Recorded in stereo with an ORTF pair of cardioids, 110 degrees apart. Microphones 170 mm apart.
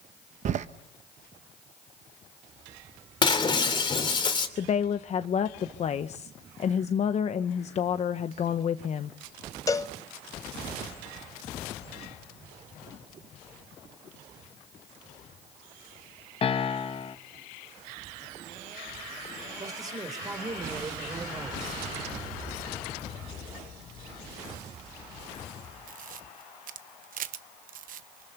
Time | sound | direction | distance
0.5 | a door slam | 45° right | 1.0 m
3.2 | breaking glass | 30° left | 2.5 m
4.6 | a woman speaking | 40° left | 0.8 m
9.7 | a cowbell | 20° left | 0.8 m
16.4 | a piano | 35° left | 0.9 m
19.6 | a man speaking | 20° right | 4 m
25.9 | a camera shutter | 55° right | 1.0 m